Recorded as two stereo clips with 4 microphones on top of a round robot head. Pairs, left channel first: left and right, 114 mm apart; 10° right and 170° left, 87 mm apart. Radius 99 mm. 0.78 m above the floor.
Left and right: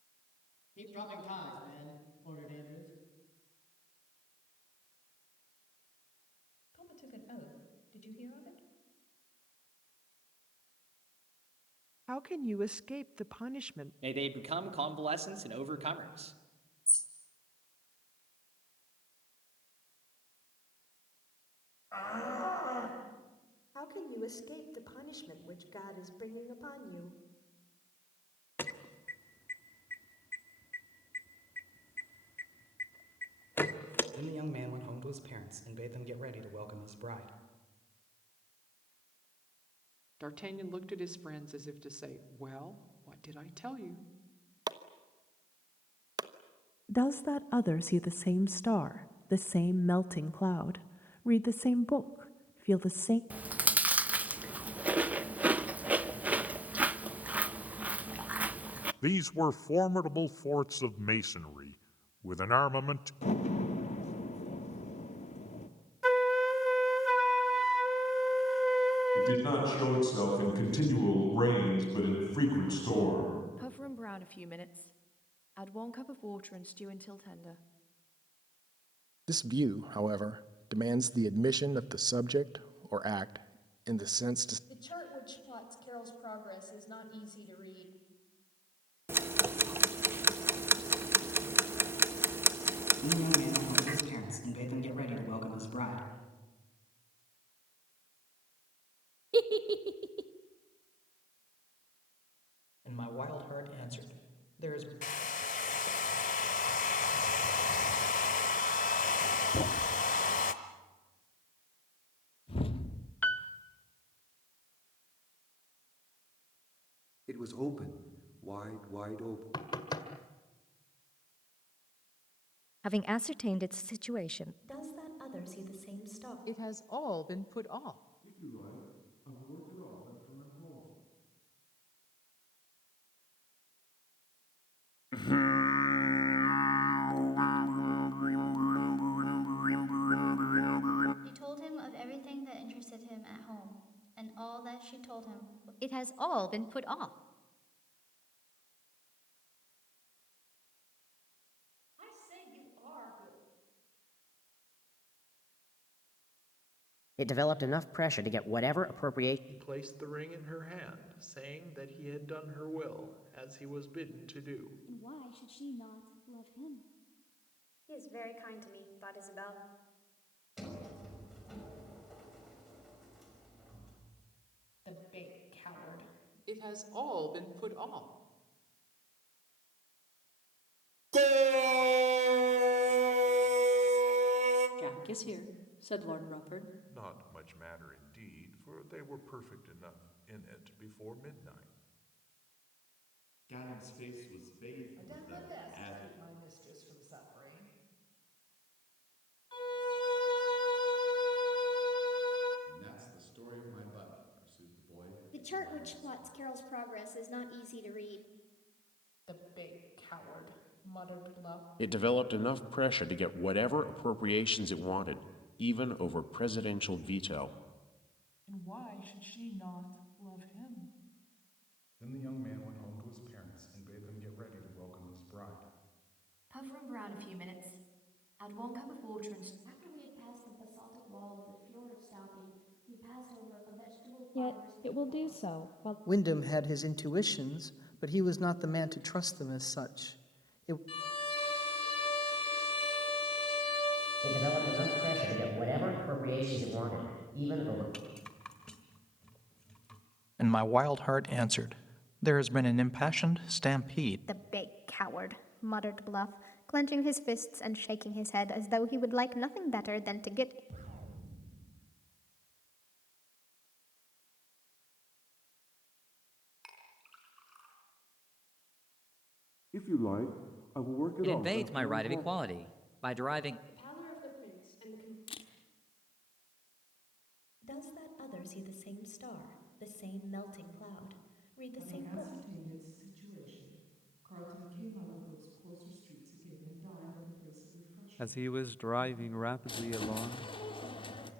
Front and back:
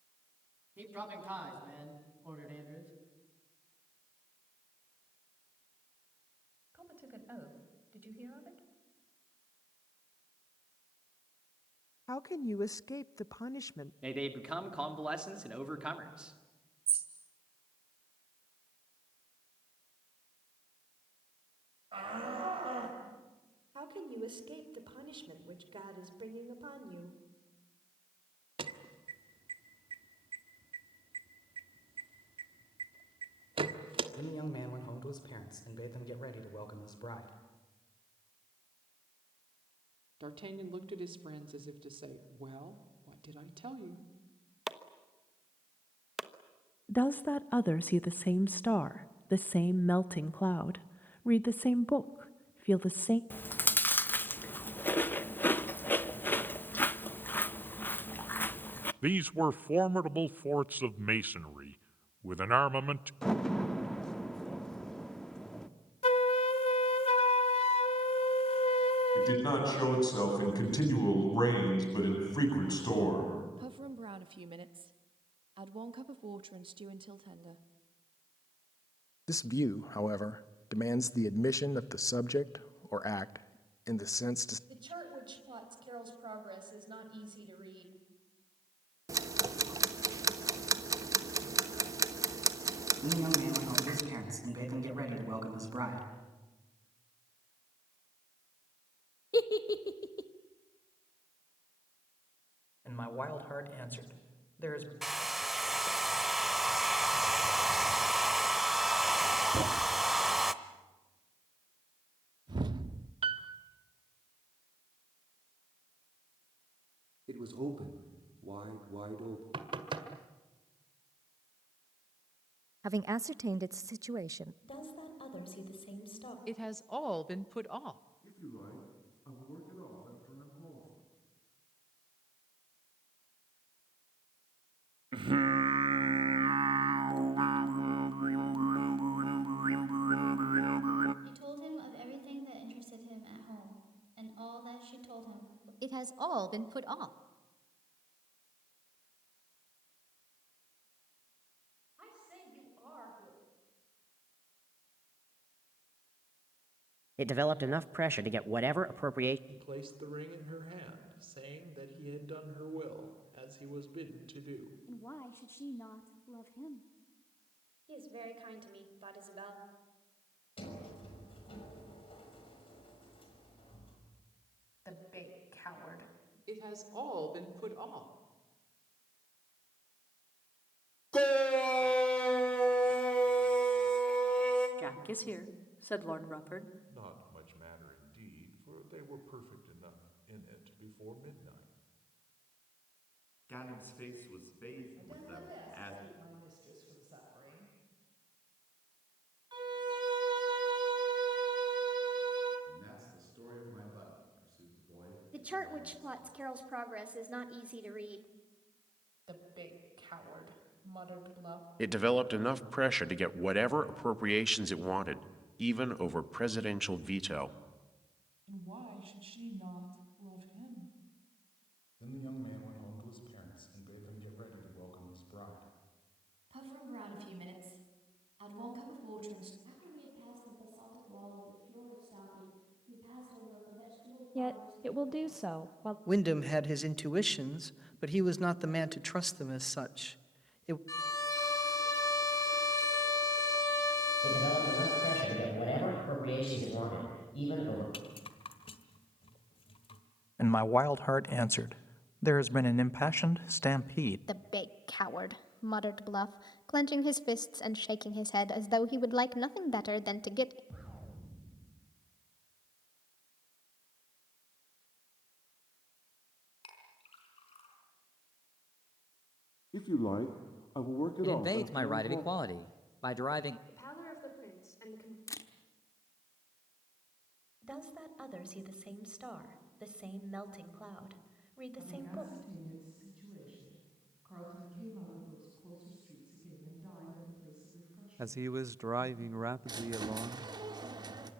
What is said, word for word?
Keep dropping ties, man, ordered Andrews. Papa took an oath. Did you hear of it? How can you escape the punishment? May they become convalescents and overcomers. How can you escape the punishment which God is bringing upon you? Then the young man went home to his parents and bade them get ready to welcome his bride. D'Artagnan looked at his friends as if to say, "Well, what did I tell you?" Does that other see the same star, the same melting cloud, read the same book, feel the same... These were formidable forts of masonry, with an armament... It did not show itself in continual rains, but in frequent storm. Cover and brown a few minutes. Add one cup of water and stew until tender. This view, however, demands the admission of the subject or act in the sense to... The chart which plots Carol's progress is not easy to read. The young man went home to his parents and bade them get ready to welcome his bride. And my wild heart answered, there is... It was open, wide, wide open. Having ascertained its situation... Does that other see the same star? It has all been put off. If you like, I will work it off after I'm home. She told him of everything that interested him at home, and all that she told him. It has all been put off. I say you are good. It developed enough pressure to get whatever appropriation. He placed the ring in her hand, saying that he had done her will, as he was bidden to do. And why should she not love him? He is very kind to me, thought Isabel. The big coward. It has all been put off. Jack is here, said Lord Rufford. Not much matter indeed, for they were perfect enough in it before midnight. Gannon's face was bathed with them as it... my mistress from suffering. And that's the story of my life, pursued the boy. The chart which plots Carol's progress is not easy to read. The big coward, muttered Love. It developed enough pressure to get whatever appropriations it wanted, even over presidential veto. And why should she not love him? Then the young man went home to his parents and bade them get ready to welcome his bride. Cover and brown a few minutes. Add one cup of water and... After we had passed the basaltic wall of the fjord of Stapi, we passed over a vegetable... Yet it will do so, while... Wyndham had his intuitions, but he was not the man to trust them as such. It... It developed enough pressure to get whatever appropriations it wanted, even over... And my wild heart answered, there has been an impassioned stampede. The big coward, muttered Bluff, clenching his fists and shaking his head as though he would like nothing better than to get... If you like, I will work it, it off. It invades my right of equality by deriving... The power of the prince and the... Does that other see the same star, the same melting cloud, read the same book? As he was driving rapidly along,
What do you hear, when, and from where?
0.8 s a man speaking: 100° left, 9.5 m; by 2.9 s 95° left, 8.5 m
6.7 s a woman speaking: 105° left, 4.5 m
12.1 s a woman speaking: 15° right, 0.5 m
14.0 s a man speaking: 110° right, 2.0 m
16.9 s a bird: 175° left, 1.9 m
21.9 s a shout: 155° left, 5.5 m
23.8 s a woman speaking: 145° left, 3.5 m
28.6 s an alarm: 160° left, 1.6 m
34.2 s a man speaking: 55° right, 3 m
40.2 s a woman speaking: 170° right, 2 m
44.7 s chopping: 105° right, 1.2 m
46.9 s a woman speaking: 40° left, 0.7 m
53.3 s chewing: 35° right, 0.5 m
59.0 s a man speaking: 115° left, 0.5 m
63.2 s a door slam: 75° left, 1.5 m
66.0 s a flute: straight ahead, 0.9 m
69.2 s a man speaking: 30° left, 8 m
73.6 s a woman speaking: 165° left, 1.0 m
79.3 s a man speaking: 50° right, 0.7 m
84.7 s a woman speaking: 140° left, 4 m
89.1 s ticking: 155° right, 1.3 m
93.0 s a man speaking: 120° left, 7 m
99.3 s a giggle: 45° right, 1.2 m
102.8 s a man speaking: 55° left, 4 m
105.0 s a hair dryer: 85° left, 0.8 m
109.5 s a thud: 130° left, 0.6 m
113.2 s a piano: 165° left, 1.2 m
117.3 s a man speaking: straight behind, 2.5 m
119.5 s knocking: 145° left, 2.0 m
122.8 s a woman speaking: 170° left, 0.5 m
124.6 s a woman speaking: straight ahead, 4 m
126.5 s a woman speaking: 70° left, 0.7 m
128.2 s a man speaking: 40° left, 9.5 m
135.1 s singing: 140° left, 0.8 m
141.2 s a woman speaking: 170° right, 5 m
145.8 s a woman speaking: 165° left, 1.2 m
152.0 s a woman speaking: 110° right, 5 m
157.2 s a man speaking: 130° left, 0.7 m
159.5 s a man speaking: 170° right, 3 m
164.9 s a woman speaking: 50° left, 1.5 m
167.9 s a woman speaking: 160° left, 4.5 m
170.6 s a sliding door: straight ahead, 5.5 m
174.8 s a woman speaking: 50° left, 6 m
176.5 s a woman speaking: 140° right, 3 m
181.1 s a shout: 90° right, 3.5 m
184.8 s a woman speaking: 60° left, 2.5 m
186.9 s a man speaking: straight behind, 3 m
193.5 s a man speaking: 60° left, 8 m
195.0 s a woman speaking: 145° right, 5.5 m
199.5 s a violin: 135° left, 4.5 m
202.7 s a man speaking: 135° right, 9 m
205.3 s a woman speaking: 95° left, 2 m
209.3 s a woman speaking: 140° left, 5.5 m
211.8 s a man speaking: 85° left, 1.4 m
218.5 s a woman speaking: 165° left, 4.5 m
222.0 s a man speaking: 5° left, 5 m
226.5 s a woman speaking: 165° right, 7 m
229.7 s a woman speaking: 145° right, 7 m
234.3 s a woman speaking: 85° left, 1.1 m
236.1 s a man speaking: 75° left, 1.1 m
240.9 s a violin: 40° left, 5 m
244.2 s a man speaking: 20° right, 5 m
247.9 s a rattle: 5° left, 1.5 m
250.4 s a man speaking: 5° left, 0.6 m
254.3 s a woman speaking: 25° left, 0.9 m
260.7 s an explosion: 110° right, 2 m
266.6 s a clink: 5° right, 5 m
269.7 s a man speaking: 20° left, 1.4 m
271.2 s a man speaking: 5° right, 0.8 m
273.7 s a woman speaking: 45° left, 3 m
275.3 s a camera shutter: 45° left, 1.4 m
277.6 s a woman speaking: 90° left, 3.5 m
281.8 s a woman speaking: 110° right, 8 m
288.2 s a man speaking: 150° left, 0.6 m
289.7 s a squeak: 130° left, 1.9 m